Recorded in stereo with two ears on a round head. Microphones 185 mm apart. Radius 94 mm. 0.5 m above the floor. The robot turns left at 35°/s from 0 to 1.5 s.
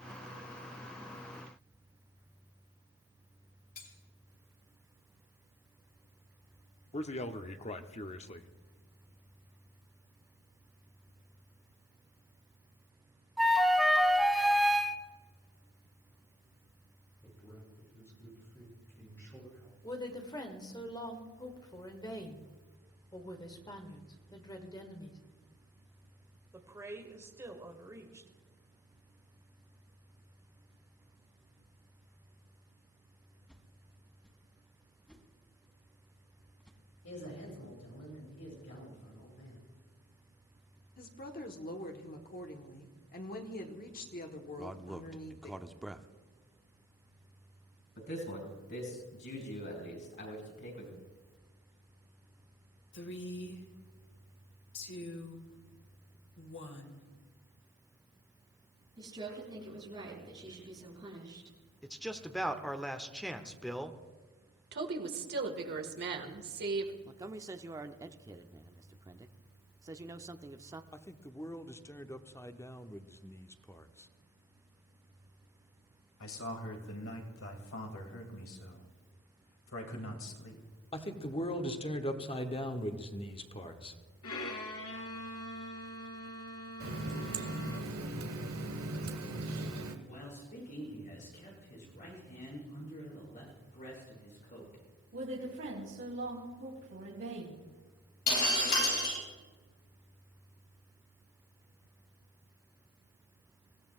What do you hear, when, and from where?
3.8 s cutlery clinking: 40° left (ahead or behind), 2.5 m
6.9 s a man speaking: 30° left (ahead or behind), 0.8 m
13.4 s a flute: centre (ahead or behind), 1.0 m
17.2 s a man speaking: 10° left (ahead or behind), 7.5 m
19.8 s a woman speaking: 20° left (ahead or behind), 1.6 m
26.5 s a woman speaking: 15° right (ahead or behind), 1.8 m
33.5 s a whoosh: 5° left (ahead or behind), 1.8 m
37.0 s a man speaking: 65° left (ahead or behind), 7 m
41.0 s a woman speaking: 45° left (ahead or behind), 1.6 m
44.6 s a man speaking: centre (ahead or behind), 0.8 m
48.0 s a man speaking: 55° left (ahead or behind), 4 m
52.9 s a woman speaking: 55° left (ahead or behind), 2.5 m
59.0 s a woman speaking: 20° right (ahead or behind), 6.5 m
61.8 s a man speaking: 5° left (ahead or behind), 1.0 m
64.7 s a woman speaking: 50° right (ahead or behind), 2 m
67.0 s a man speaking: 15° right (ahead or behind), 0.7 m
70.9 s a man speaking: 10° left (ahead or behind), 0.8 m
76.2 s a man speaking: 65° left (ahead or behind), 3 m
80.9 s a man speaking: 25° left (ahead or behind), 1.3 m
84.2 s a violin: 75° left (ahead or behind), 2.5 m
86.8 s a running tap: 70° right (ahead or behind), 1.6 m
90.0 s a man speaking: 35° left (ahead or behind), 7.5 m
95.1 s a woman speaking: 55° right (ahead or behind), 3.5 m
98.3 s breaking glass: 45° left (ahead or behind), 9 m